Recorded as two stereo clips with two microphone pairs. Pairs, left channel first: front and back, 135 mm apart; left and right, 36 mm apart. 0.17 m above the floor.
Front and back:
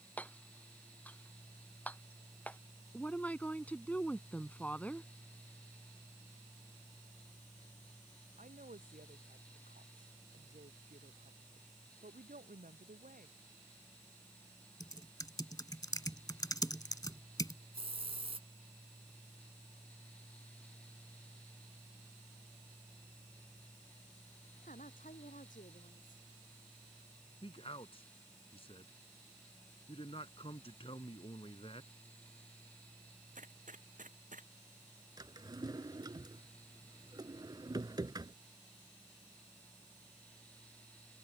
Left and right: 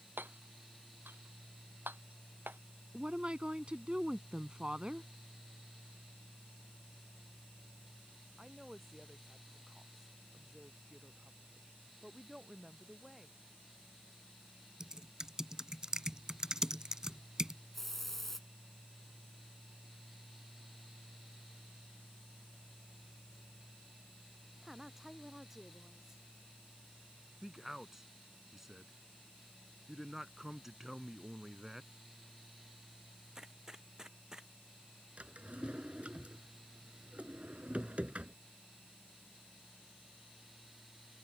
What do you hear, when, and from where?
0.2 s hammering: 75° right
2.9 s a woman speaking: 70° right
8.4 s a woman speaking: 170° right
14.8 s typing on a keyboard: 35° right
17.7 s a hiss: 170° left
24.6 s a woman speaking: 10° right
27.4 s a man speaking: 15° right
33.4 s a gunshot: 160° right
35.2 s a drawer: 125° right